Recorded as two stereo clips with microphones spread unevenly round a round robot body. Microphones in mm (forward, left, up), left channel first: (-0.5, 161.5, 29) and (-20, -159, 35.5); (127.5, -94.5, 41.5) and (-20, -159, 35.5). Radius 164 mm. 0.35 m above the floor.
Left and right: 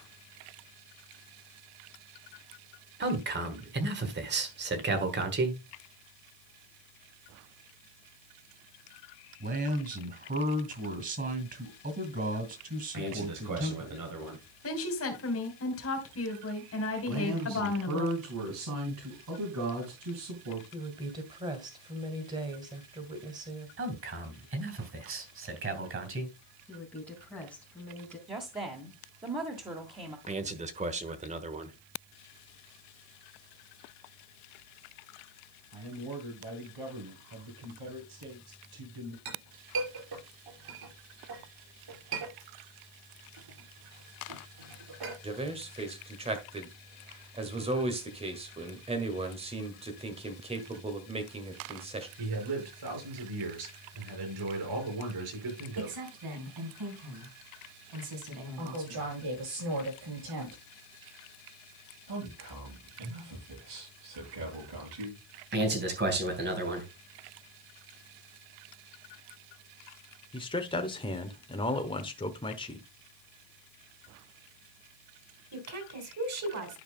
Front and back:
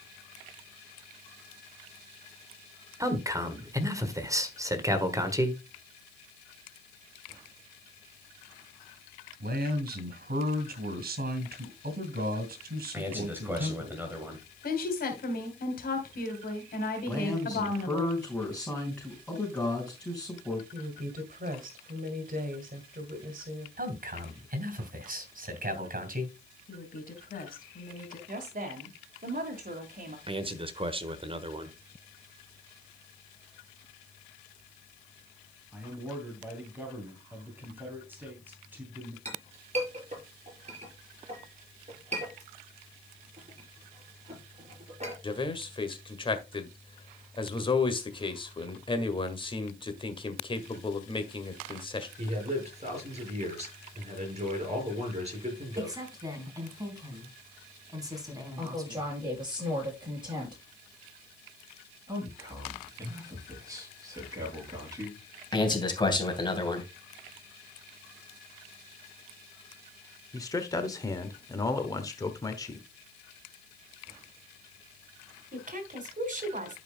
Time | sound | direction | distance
3.0 | a man speaking | 110° right | 1.7 m
9.4 | a man speaking | 150° right | 2 m
12.9 | a man speaking | 80° right | 2 m
14.6 | a woman speaking | 45° left | 3 m
17.1 | a man speaking | 60° right | 3.5 m
20.7 | a woman speaking | 155° right | 2.0 m
23.8 | a man speaking | 140° right | 2.5 m
26.7 | a woman speaking | straight ahead | 3 m
28.3 | a woman speaking | 165° right | 1.4 m
30.3 | a man speaking | 150° right | 1.1 m
35.7 | a man speaking | 80° right | 3 m
39.2 | a clink | 110° right | 4.5 m
45.2 | a man speaking | 25° right | 1.8 m
52.2 | a man speaking | 110° right | 5.5 m
55.8 | a woman speaking | 90° right | 4 m
58.6 | a woman speaking | 95° right | 9 m
62.1 | a man speaking | 85° right | 8.5 m
65.5 | a man speaking | 35° right | 3 m
70.3 | a man speaking | 45° left | 0.9 m
75.5 | a woman speaking | 130° right | 3 m